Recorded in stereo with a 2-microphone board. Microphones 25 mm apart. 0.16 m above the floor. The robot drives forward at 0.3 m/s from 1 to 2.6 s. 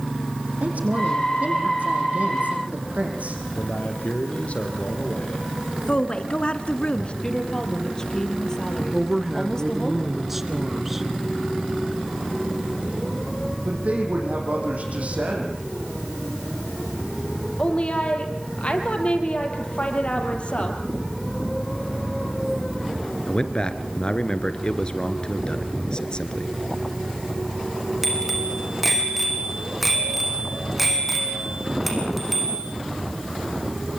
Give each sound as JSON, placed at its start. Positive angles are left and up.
{"t": 0.6, "sound": "a woman speaking", "side_deg": -80, "distance_m": 7.5}
{"t": 3.5, "sound": "a man speaking", "side_deg": 60, "distance_m": 6.0}
{"t": 5.9, "sound": "a woman speaking", "side_deg": 45, "distance_m": 1.9}
{"t": 7.2, "sound": "a woman speaking", "side_deg": 30, "distance_m": 4.5}
{"t": 8.9, "sound": "a woman speaking", "side_deg": -5, "distance_m": 1.7}
{"t": 13.7, "sound": "a man speaking", "side_deg": -70, "distance_m": 7.5}
{"t": 17.6, "sound": "a woman speaking", "side_deg": 55, "distance_m": 5.0}
{"t": 23.3, "sound": "a man speaking", "side_deg": 35, "distance_m": 2.0}
{"t": 28.0, "sound": "a bicycle bell", "side_deg": -10, "distance_m": 5.5}